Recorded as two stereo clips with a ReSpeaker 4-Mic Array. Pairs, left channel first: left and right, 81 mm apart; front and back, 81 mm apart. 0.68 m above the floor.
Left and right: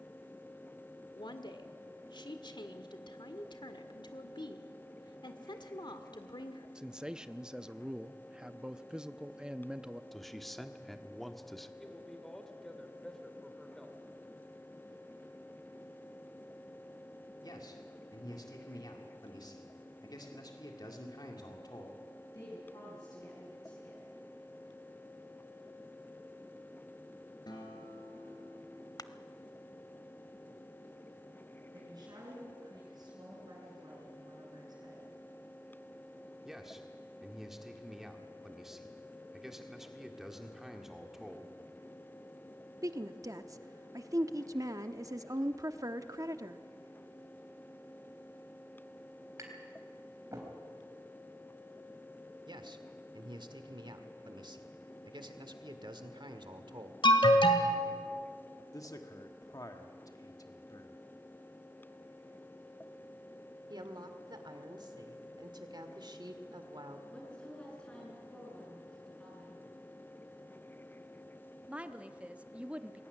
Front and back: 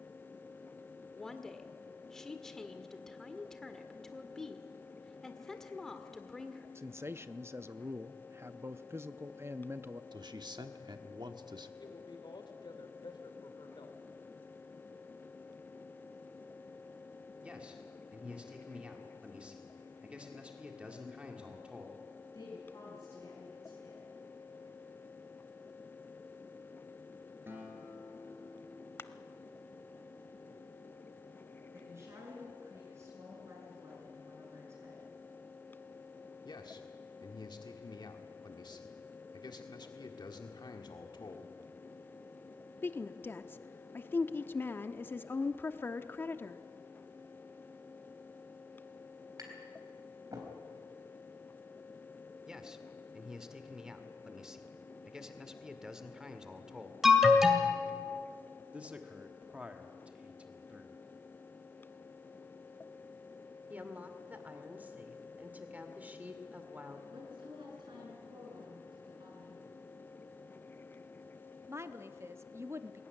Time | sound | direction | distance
1.1 | a woman speaking | 85° left | 1.7 m
6.8 | a man speaking | 165° right | 0.5 m
10.1 | a man speaking | 175° left | 1.2 m
11.8 | a woman speaking | 5° left | 2.5 m
17.4 | a man speaking | 105° left | 2 m
22.3 | a woman speaking | 50° left | 4.5 m
27.5 | a guitar | 120° left | 4 m
29.0 | crushing | 55° left | 0.7 m
31.7 | a woman speaking | 130° right | 6.5 m
36.5 | a man speaking | 5° right | 1.6 m
42.8 | a woman speaking | 60° right | 1.0 m
49.4 | tapping | 140° right | 3.5 m
52.5 | a man speaking | 100° right | 1.7 m
57.0 | an alarm | 95° left | 2 m
58.7 | a man speaking | 110° left | 1.3 m
63.7 | a woman speaking | 110° right | 2 m
67.1 | a woman speaking | 165° left | 6.5 m
71.7 | a woman speaking | 155° right | 0.8 m